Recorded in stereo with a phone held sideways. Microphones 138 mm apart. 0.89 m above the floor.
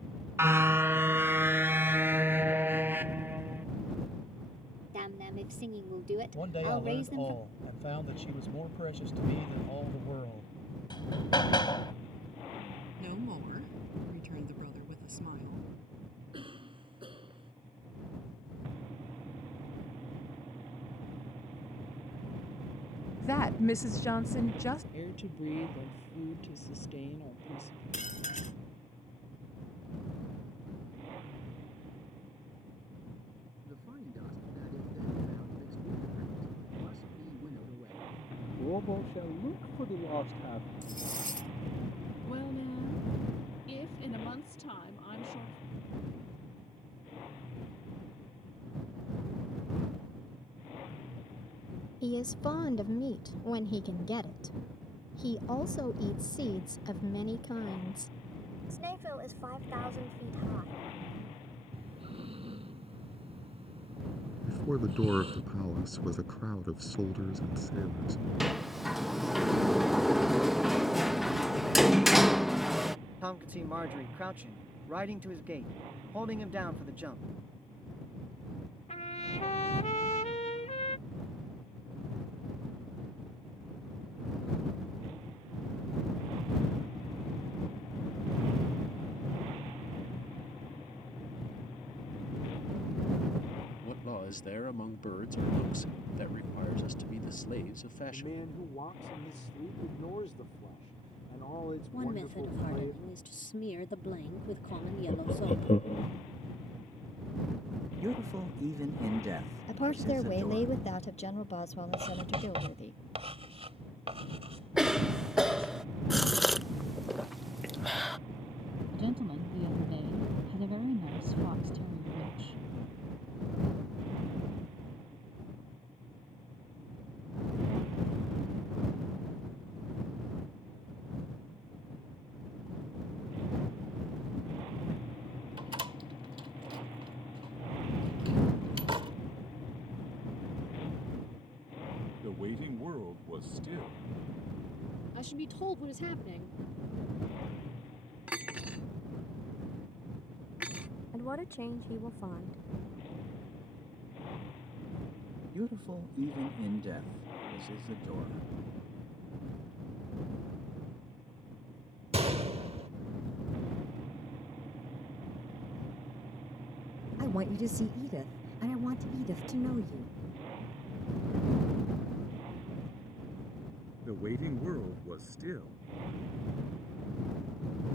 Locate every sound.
0.4 s a car horn: 20° right (ahead or behind); by 3.6 s 15° right (ahead or behind)
4.9 s a woman speaking: 75° right (ahead or behind)
6.3 s a man speaking: 50° left (ahead or behind)
10.9 s hammering: 30° left (ahead or behind)
13.0 s a woman speaking: 80° right
16.3 s a cough: 40° right (ahead or behind)
23.2 s a woman speaking: 20° left (ahead or behind)
24.9 s a woman speaking: 50° left (ahead or behind)
27.9 s dishes clattering: 60° left (ahead or behind)
33.7 s a man speaking: 25° right (ahead or behind)
38.6 s a man speaking: 50° left (ahead or behind)
40.8 s cutlery clinking: 75° right (ahead or behind)
42.3 s a woman speaking: 50° left (ahead or behind)
52.0 s a woman speaking: 30° left (ahead or behind)
58.7 s a woman speaking: 20° right (ahead or behind)
61.7 s breathing: 45° right (ahead or behind)
64.5 s a man speaking: centre (ahead or behind)
68.4 s a sliding door: centre (ahead or behind)
73.2 s a man speaking: 10° right (ahead or behind)
78.9 s a trumpet: 55° left (ahead or behind)
93.8 s a man speaking: 70° left (ahead or behind)
98.1 s a man speaking: 50° left (ahead or behind)
101.9 s a woman speaking: 70° left (ahead or behind)
105.1 s laughter: 55° left (ahead or behind)
108.0 s a man speaking: 25° right (ahead or behind)
109.7 s a woman speaking: 50° left (ahead or behind)
111.9 s writing: 45° right (ahead or behind)
114.8 s a cough: 5° right (ahead or behind)
116.1 s a gasp: centre (ahead or behind)
118.9 s a woman speaking: 40° right (ahead or behind)
135.6 s a door slam: 40° right (ahead or behind)
142.2 s a man speaking: 40° right (ahead or behind)
145.1 s a woman speaking: 60° left (ahead or behind)
148.3 s cutlery clinking: 10° right (ahead or behind)
151.1 s a woman speaking: 20° left (ahead or behind)
155.5 s a man speaking: 35° right (ahead or behind)
162.1 s a gunshot: 45° right (ahead or behind)
167.2 s a woman speaking: 25° right (ahead or behind)
174.1 s a man speaking: 20° right (ahead or behind)